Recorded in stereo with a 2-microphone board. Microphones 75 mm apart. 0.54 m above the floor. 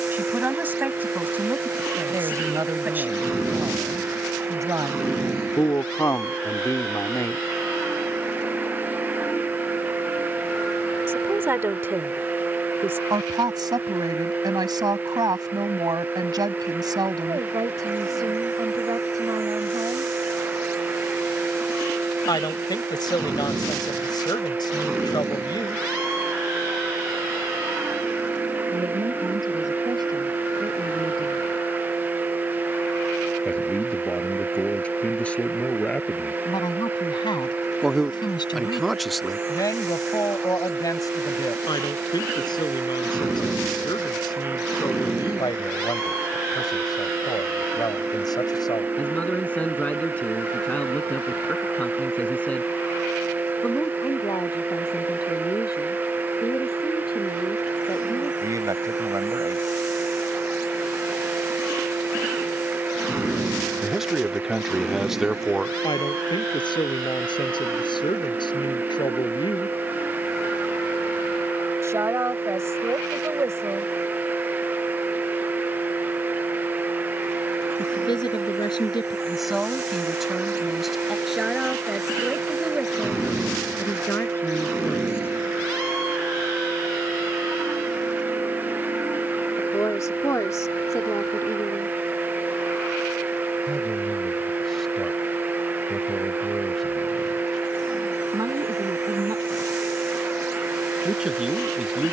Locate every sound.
0.1 s a man speaking: 25° right (ahead or behind)
2.1 s a woman speaking: 45° right (ahead or behind)
5.6 s a man speaking: 40° left (ahead or behind)
11.1 s a woman speaking: 30° right (ahead or behind)
13.1 s a woman speaking: 65° right (ahead or behind)
17.3 s a woman speaking: 60° right (ahead or behind)
22.3 s a woman speaking: 65° left (ahead or behind)
28.7 s a woman speaking: 65° right (ahead or behind)
33.5 s a man speaking: 15° left (ahead or behind)
36.5 s a woman speaking: 75° left (ahead or behind)
37.8 s a man speaking: centre (ahead or behind)
39.5 s a man speaking: 50° left (ahead or behind)
41.7 s a woman speaking: 65° left (ahead or behind)
45.4 s a man speaking: 65° left (ahead or behind)
49.0 s a man speaking: 15° left (ahead or behind)
54.0 s a woman speaking: 55° left (ahead or behind)
58.4 s a man speaking: 50° right (ahead or behind)
63.8 s a man speaking: 5° right (ahead or behind)
65.8 s a woman speaking: 85° left
71.8 s a woman speaking: 40° right (ahead or behind)
77.8 s a woman speaking: 70° left (ahead or behind)
79.3 s a woman speaking: centre (ahead or behind)
81.3 s a woman speaking: 5° right (ahead or behind)
83.8 s a woman speaking: 30° left (ahead or behind)
89.6 s a woman speaking: 40° left (ahead or behind)
93.7 s a man speaking: 5° left (ahead or behind)
98.3 s a woman speaking: 50° right (ahead or behind)
101.0 s a man speaking: 10° right (ahead or behind)